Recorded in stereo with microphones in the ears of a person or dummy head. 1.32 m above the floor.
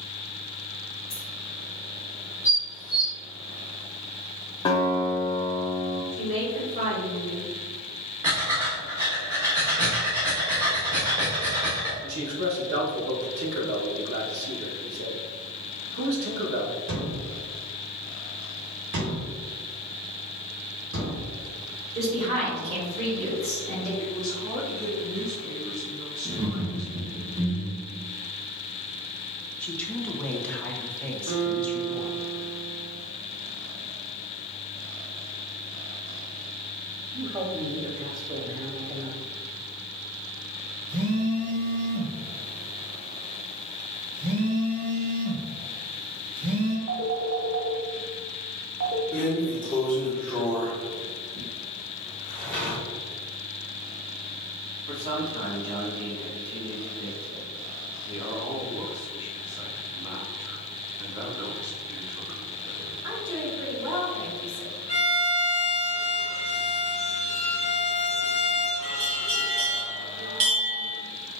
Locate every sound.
1.1 s keys jangling: 25° left (ahead or behind), 0.5 m
2.4 s dishes clattering: 15° left (ahead or behind), 0.5 m
4.7 s a guitar: 30° left (ahead or behind), 0.7 m
6.1 s a woman speaking: 40° right (ahead or behind), 2.0 m
8.2 s breathing: 20° right (ahead or behind), 1.3 m
12.0 s a man speaking: 75° right (ahead or behind), 1.1 m
16.9 s a thud: 65° right (ahead or behind), 1.6 m
21.9 s a woman speaking: 30° right (ahead or behind), 1.9 m
24.0 s a woman speaking: centre (ahead or behind), 1.1 m
26.2 s laughter: 20° right (ahead or behind), 0.6 m
29.6 s a woman speaking: 10° left (ahead or behind), 0.7 m
31.3 s a guitar: 65° right (ahead or behind), 1.5 m
37.1 s a man speaking: 25° right (ahead or behind), 0.9 m
40.9 s a phone buzzing: 35° right (ahead or behind), 0.8 m
46.9 s a phone ringing: 65° right (ahead or behind), 0.6 m
49.1 s a drawer: 10° left (ahead or behind), 1.5 m
54.9 s a man speaking: 75° right (ahead or behind), 1.5 m
58.1 s a man speaking: 15° right (ahead or behind), 1.0 m
63.0 s a woman speaking: 15° right (ahead or behind), 1.3 m
64.9 s a violin: 35° left (ahead or behind), 0.5 m
68.8 s a bell: 35° right (ahead or behind), 0.6 m